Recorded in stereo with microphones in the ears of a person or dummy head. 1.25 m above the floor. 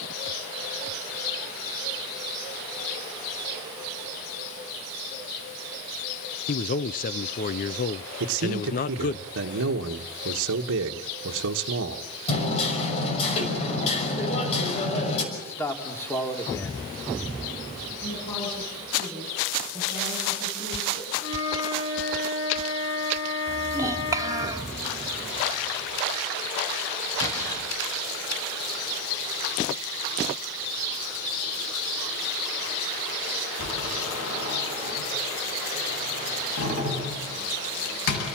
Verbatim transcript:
He was only seventy-four years old, it seemed and it was not good that no one was so big or so small. Stopped and swallowed again.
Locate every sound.
6.5 s a man speaking: 40° left (ahead or behind), 0.6 m
8.2 s a man speaking: 70° right (ahead or behind), 1.3 m
12.3 s hammering: 35° left (ahead or behind), 6 m
15.3 s a man speaking: 15° left (ahead or behind), 2.5 m
18.0 s a woman speaking: 15° left (ahead or behind), 9.5 m
21.2 s a flute: 80° left, 7 m
23.5 s a child speaking: 15° right (ahead or behind), 2.5 m
27.2 s an explosion: 20° left (ahead or behind), 8 m
33.6 s a door slam: 85° left, 8 m